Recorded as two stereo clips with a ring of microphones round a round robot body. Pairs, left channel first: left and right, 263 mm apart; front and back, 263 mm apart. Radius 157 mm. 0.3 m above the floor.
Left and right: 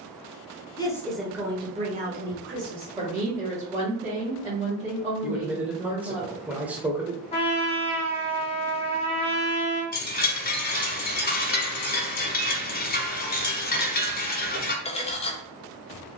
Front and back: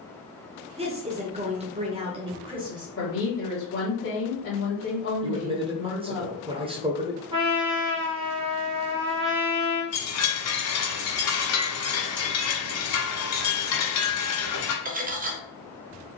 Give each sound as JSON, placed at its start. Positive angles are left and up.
{"t": 0.8, "sound": "a woman speaking", "azimuth_deg": 145, "distance_m": 1.1}
{"t": 3.0, "sound": "a woman speaking", "azimuth_deg": -15, "distance_m": 1.9}
{"t": 5.2, "sound": "a man speaking", "azimuth_deg": -165, "distance_m": 0.9}
{"t": 7.3, "sound": "a trumpet", "azimuth_deg": 130, "distance_m": 1.5}
{"t": 9.9, "sound": "a chime", "azimuth_deg": 35, "distance_m": 1.2}
{"t": 14.8, "sound": "cutlery clinking", "azimuth_deg": 145, "distance_m": 0.7}